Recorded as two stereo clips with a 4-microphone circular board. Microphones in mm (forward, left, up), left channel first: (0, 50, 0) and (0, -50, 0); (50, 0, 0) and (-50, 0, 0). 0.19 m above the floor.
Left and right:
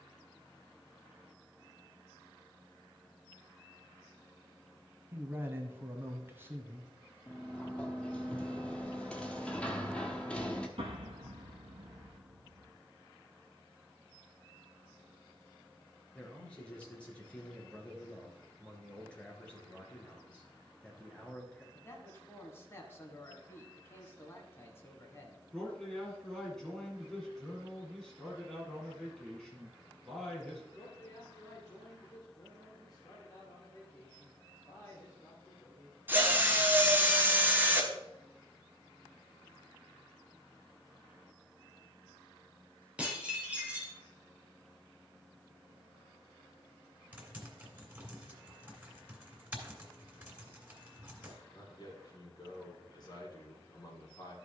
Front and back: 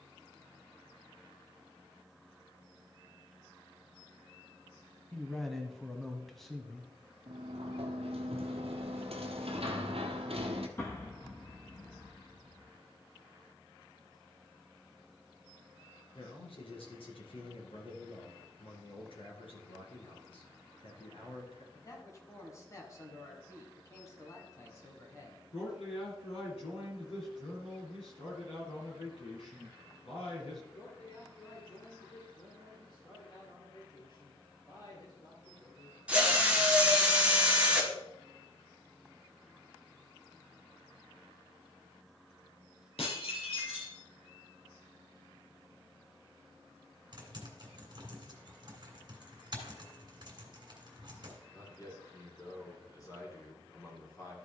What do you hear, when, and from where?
5.1 s a man speaking: 85° right, 1.1 m
7.3 s a sliding door: 170° left, 1.1 m
10.8 s an explosion: 70° right, 1.7 m
16.1 s a man speaking: 10° left, 2.5 m
21.7 s a man speaking: 40° left, 1.8 m
25.5 s a man speaking: 5° left, 5 m
30.7 s a man speaking: 30° left, 3 m
36.1 s a drill: 125° right, 1.5 m
43.0 s dishes clattering: 15° right, 3 m
47.1 s typing on a keyboard: 155° right, 2.5 m
51.5 s a man speaking: 50° left, 2.5 m